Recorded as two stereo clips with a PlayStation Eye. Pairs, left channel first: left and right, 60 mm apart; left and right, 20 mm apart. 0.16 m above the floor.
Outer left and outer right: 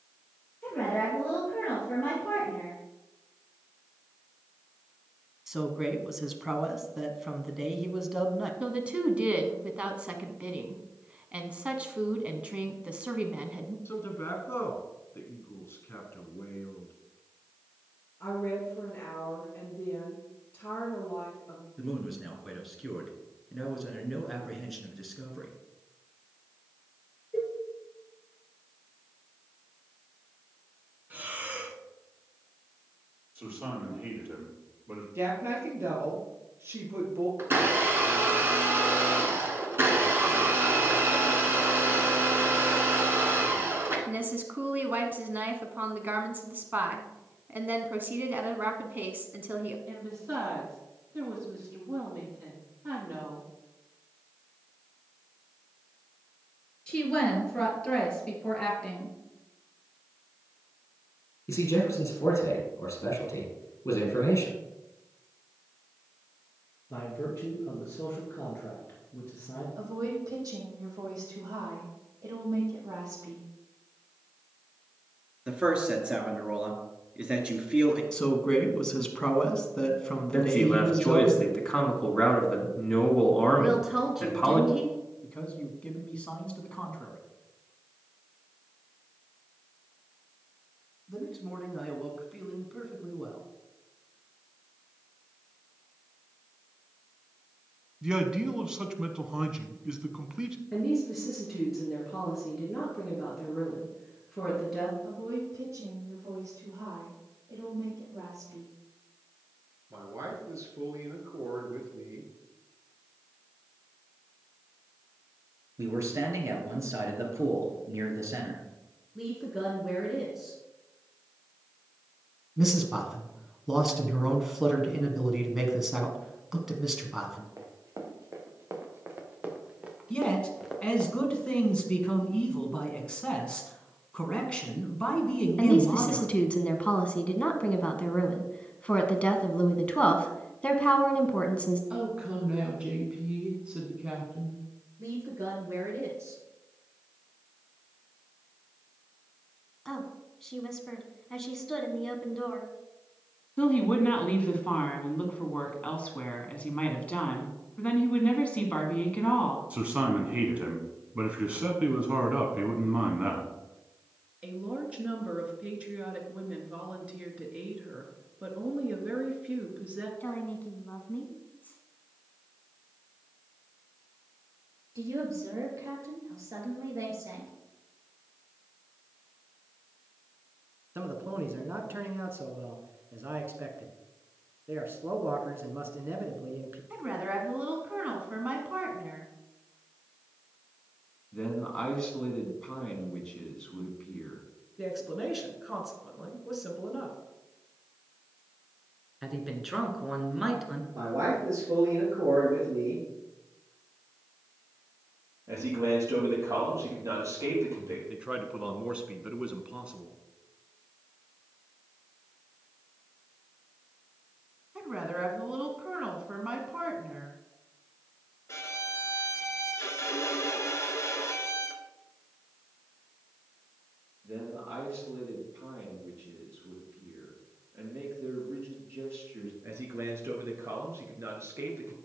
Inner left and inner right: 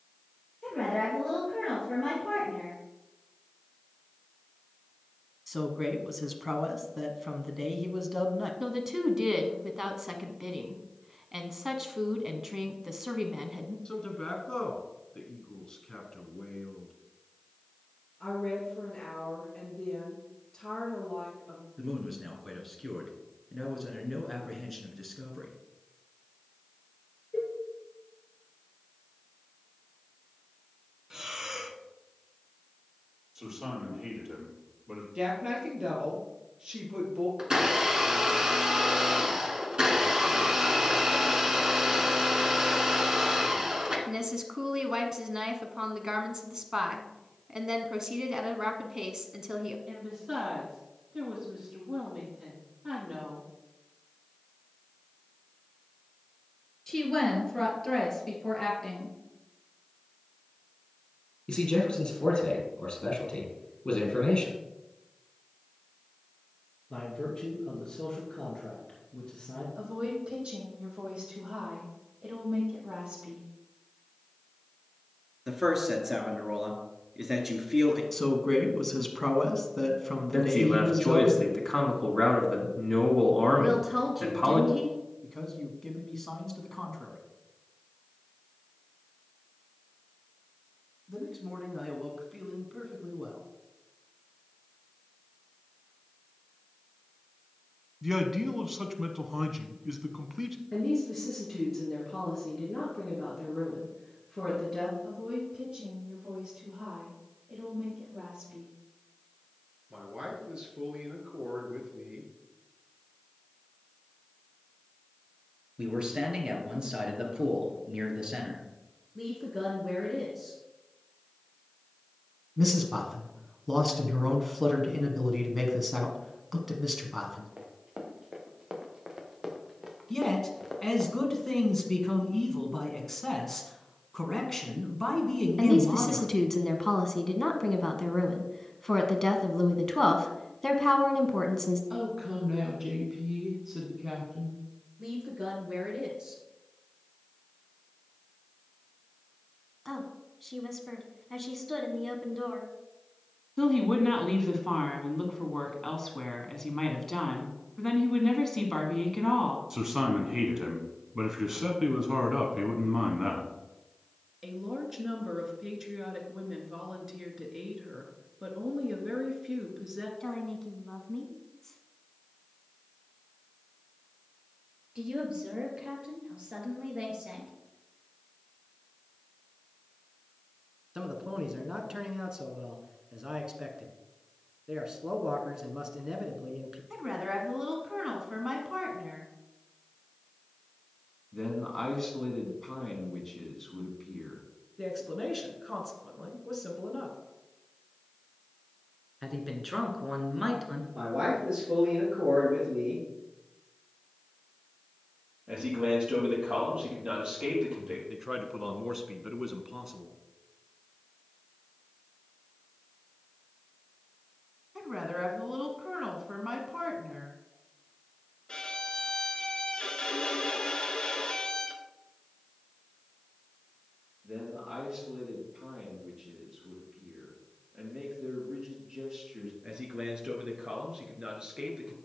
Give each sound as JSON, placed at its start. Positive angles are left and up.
{"t": 0.6, "sound": "a woman speaking", "side_deg": 25, "distance_m": 3.5}
{"t": 5.5, "sound": "a man speaking", "side_deg": -5, "distance_m": 1.0}
{"t": 8.6, "sound": "a woman speaking", "side_deg": -20, "distance_m": 1.0}
{"t": 13.8, "sound": "a man speaking", "side_deg": 45, "distance_m": 1.9}
{"t": 18.2, "sound": "a woman speaking", "side_deg": 30, "distance_m": 3.0}
{"t": 21.8, "sound": "a man speaking", "side_deg": 0, "distance_m": 2.0}
{"t": 27.3, "sound": "a cowbell", "side_deg": -5, "distance_m": 2.5}
{"t": 31.1, "sound": "breathing", "side_deg": -30, "distance_m": 1.2}
{"t": 33.4, "sound": "a man speaking", "side_deg": -35, "distance_m": 4.0}
{"t": 35.1, "sound": "a woman speaking", "side_deg": -45, "distance_m": 3.5}
{"t": 37.4, "sound": "a blender", "side_deg": -40, "distance_m": 1.8}
{"t": 44.1, "sound": "a woman speaking", "side_deg": -30, "distance_m": 1.2}
{"t": 49.9, "sound": "a woman speaking", "side_deg": -50, "distance_m": 4.5}
{"t": 56.9, "sound": "a woman speaking", "side_deg": 20, "distance_m": 3.0}
{"t": 61.5, "sound": "a man speaking", "side_deg": 55, "distance_m": 3.5}
{"t": 66.9, "sound": "a man speaking", "side_deg": 30, "distance_m": 2.5}
{"t": 69.8, "sound": "a woman speaking", "side_deg": -80, "distance_m": 5.0}
{"t": 75.5, "sound": "a man speaking", "side_deg": -20, "distance_m": 2.0}
{"t": 78.1, "sound": "a man speaking", "side_deg": 10, "distance_m": 1.2}
{"t": 80.3, "sound": "a man speaking", "side_deg": 10, "distance_m": 1.6}
{"t": 83.6, "sound": "a woman speaking", "side_deg": -10, "distance_m": 1.5}
{"t": 85.2, "sound": "a man speaking", "side_deg": 20, "distance_m": 1.5}
{"t": 91.1, "sound": "a man speaking", "side_deg": 0, "distance_m": 1.5}
{"t": 98.0, "sound": "a man speaking", "side_deg": -10, "distance_m": 1.0}
{"t": 100.7, "sound": "a woman speaking", "side_deg": 0, "distance_m": 3.5}
{"t": 105.0, "sound": "a woman speaking", "side_deg": -60, "distance_m": 5.0}
{"t": 109.9, "sound": "a man speaking", "side_deg": -65, "distance_m": 3.0}
{"t": 115.8, "sound": "a man speaking", "side_deg": -55, "distance_m": 2.5}
{"t": 119.2, "sound": "a woman speaking", "side_deg": -5, "distance_m": 2.0}
{"t": 122.6, "sound": "a man speaking", "side_deg": -5, "distance_m": 1.7}
{"t": 127.6, "sound": "running footsteps", "side_deg": -60, "distance_m": 2.5}
{"t": 130.1, "sound": "a man speaking", "side_deg": 20, "distance_m": 1.8}
{"t": 135.6, "sound": "a woman speaking", "side_deg": 20, "distance_m": 1.1}
{"t": 141.9, "sound": "a woman speaking", "side_deg": -15, "distance_m": 1.5}
{"t": 145.0, "sound": "a woman speaking", "side_deg": -55, "distance_m": 2.5}
{"t": 149.8, "sound": "a woman speaking", "side_deg": 10, "distance_m": 1.3}
{"t": 153.6, "sound": "a woman speaking", "side_deg": 25, "distance_m": 1.6}
{"t": 159.7, "sound": "a man speaking", "side_deg": -25, "distance_m": 1.1}
{"t": 164.4, "sound": "a woman speaking", "side_deg": -25, "distance_m": 2.0}
{"t": 170.2, "sound": "a woman speaking", "side_deg": 30, "distance_m": 1.4}
{"t": 174.9, "sound": "a woman speaking", "side_deg": -60, "distance_m": 2.5}
{"t": 180.9, "sound": "a man speaking", "side_deg": -40, "distance_m": 1.4}
{"t": 186.9, "sound": "a woman speaking", "side_deg": -25, "distance_m": 1.3}
{"t": 191.3, "sound": "a man speaking", "side_deg": 10, "distance_m": 1.5}
{"t": 194.8, "sound": "a woman speaking", "side_deg": 0, "distance_m": 2.0}
{"t": 199.2, "sound": "a man speaking", "side_deg": -5, "distance_m": 1.5}
{"t": 200.9, "sound": "a man speaking", "side_deg": -65, "distance_m": 4.0}
{"t": 205.5, "sound": "a man speaking", "side_deg": -60, "distance_m": 4.5}
{"t": 208.1, "sound": "a man speaking", "side_deg": -20, "distance_m": 1.2}
{"t": 214.8, "sound": "a woman speaking", "side_deg": -15, "distance_m": 1.1}
{"t": 218.5, "sound": "a violin", "side_deg": 50, "distance_m": 1.1}
{"t": 224.2, "sound": "a man speaking", "side_deg": -50, "distance_m": 4.0}
{"t": 229.6, "sound": "a man speaking", "side_deg": -45, "distance_m": 2.0}